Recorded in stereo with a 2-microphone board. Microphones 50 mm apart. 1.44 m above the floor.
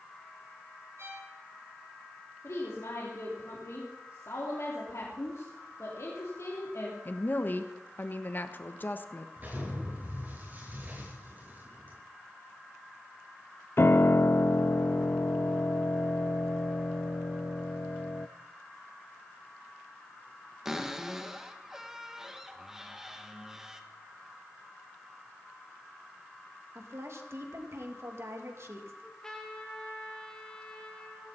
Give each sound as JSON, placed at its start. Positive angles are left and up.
{"t": 1.0, "sound": "a violin", "side_deg": -65, "distance_m": 5.5}
{"t": 2.4, "sound": "a woman speaking", "side_deg": 80, "distance_m": 3.0}
{"t": 7.0, "sound": "a woman speaking", "side_deg": 40, "distance_m": 1.1}
{"t": 9.4, "sound": "an explosion", "side_deg": -40, "distance_m": 7.5}
{"t": 13.8, "sound": "a piano", "side_deg": 55, "distance_m": 0.5}
{"t": 20.6, "sound": "a cupboard door", "side_deg": -10, "distance_m": 1.3}
{"t": 26.8, "sound": "a woman speaking", "side_deg": -65, "distance_m": 2.5}
{"t": 29.0, "sound": "a trumpet", "side_deg": 15, "distance_m": 4.0}